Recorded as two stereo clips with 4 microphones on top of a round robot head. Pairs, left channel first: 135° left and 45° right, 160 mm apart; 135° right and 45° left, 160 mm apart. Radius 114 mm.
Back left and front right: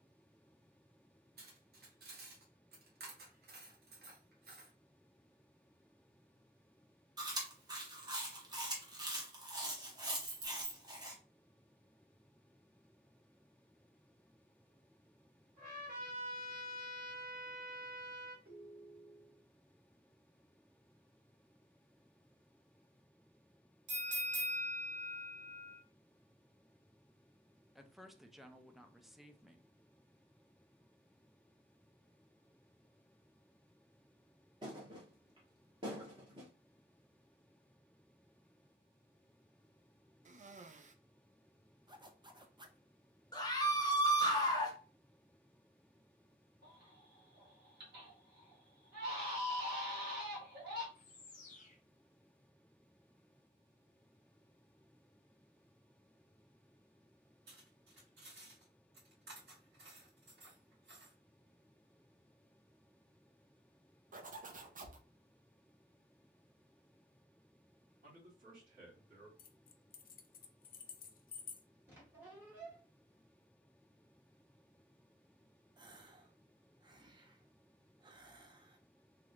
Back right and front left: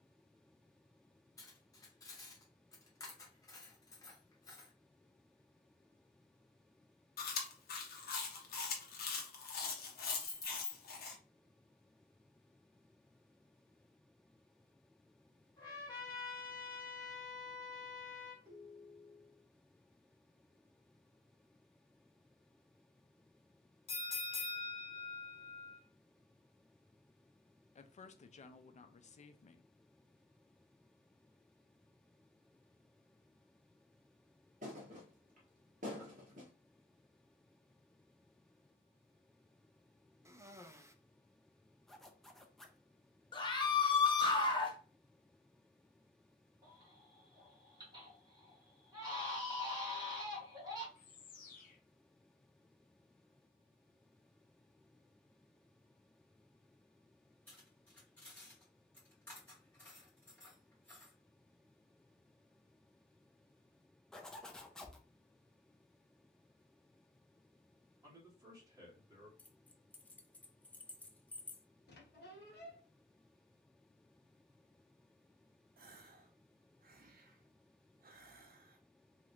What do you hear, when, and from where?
1.4 s cutlery clinking: 65° right, 1.1 m
7.2 s chewing: 110° right, 1.0 m
10.2 s keys jangling: 70° right, 1.4 m
15.6 s a trumpet: 70° right, 1.7 m
18.4 s a ringtone: 10° right, 2.0 m
23.9 s a bell: 85° right, 1.2 m
27.8 s a woman speaking: 130° right, 0.5 m
34.6 s a thud: 15° left, 1.0 m
40.2 s a cough: 25° right, 0.7 m
41.9 s a zipper: 50° right, 0.7 m
43.3 s a scream: 175° right, 1.2 m
46.6 s a baby crying: 25° right, 1.8 m
51.0 s a bird: 175° right, 0.8 m
57.5 s cutlery clinking: 55° right, 2.5 m
64.1 s a zipper: 50° right, 0.8 m
68.0 s a man speaking: 20° right, 2 m
69.4 s keys jangling: 145° left, 0.5 m
71.9 s a squeak: 120° right, 1.3 m
75.8 s a gasp: 20° left, 0.6 m